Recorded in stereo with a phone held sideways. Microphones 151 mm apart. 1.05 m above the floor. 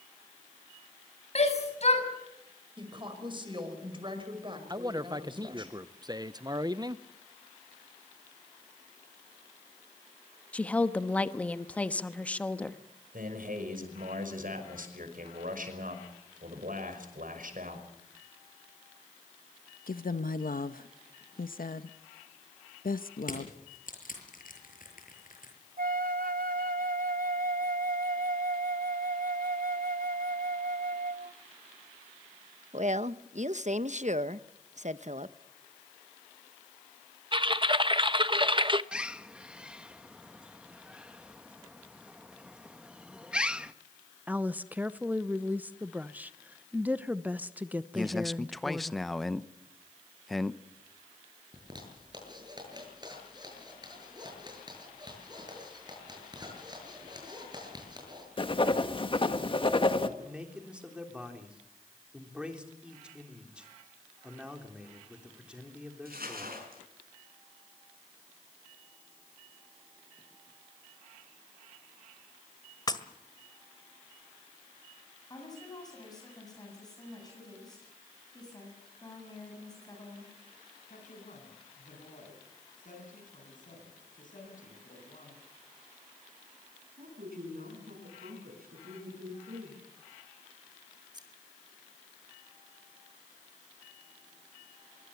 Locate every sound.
1.4 s a shout: 45° left (ahead or behind), 7 m
2.8 s a woman speaking: 30° right (ahead or behind), 5.5 m
4.7 s a man speaking: 25° right (ahead or behind), 0.7 m
10.5 s a woman speaking: 10° left (ahead or behind), 1.1 m
13.1 s a man speaking: 65° right (ahead or behind), 5.5 m
19.9 s a woman speaking: 70° left (ahead or behind), 0.8 m
23.2 s crushing: 65° left (ahead or behind), 7 m
25.8 s a flute: 70° right (ahead or behind), 0.7 m
32.7 s a woman speaking: 50° right (ahead or behind), 0.9 m
37.3 s typing on a keyboard: 35° right (ahead or behind), 0.8 m
38.9 s a bird: 5° right (ahead or behind), 0.9 m
44.3 s a woman speaking: 10° right (ahead or behind), 0.8 m
47.9 s a man speaking: centre (ahead or behind), 0.8 m
51.5 s a zipper: 30° right (ahead or behind), 8 m
58.4 s writing: 35° left (ahead or behind), 1.7 m
60.2 s a man speaking: 5° right (ahead or behind), 4 m
66.0 s crumpling: 85° right, 6 m
72.9 s breaking glass: 25° left (ahead or behind), 1.6 m
75.3 s a woman speaking: 25° left (ahead or behind), 7.5 m
80.9 s a woman speaking: 60° left (ahead or behind), 9.5 m
87.0 s a woman speaking: 75° right (ahead or behind), 9 m
91.1 s scissors: 30° right (ahead or behind), 3 m